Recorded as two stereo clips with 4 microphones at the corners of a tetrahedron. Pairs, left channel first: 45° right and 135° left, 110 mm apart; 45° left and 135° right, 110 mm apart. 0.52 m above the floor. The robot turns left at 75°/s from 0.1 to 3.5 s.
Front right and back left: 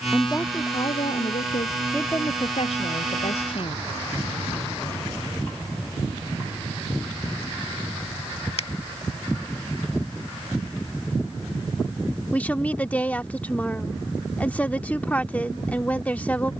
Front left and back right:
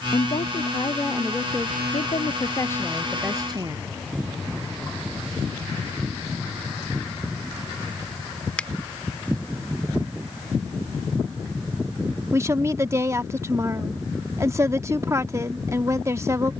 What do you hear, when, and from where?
0.1 s a woman speaking: 45° left; by 1.8 s 80° right
1.9 s a woman speaking: 35° left; by 3.8 s 80° right
8.6 s a finger snap: 35° right
12.3 s a woman speaking: 105° right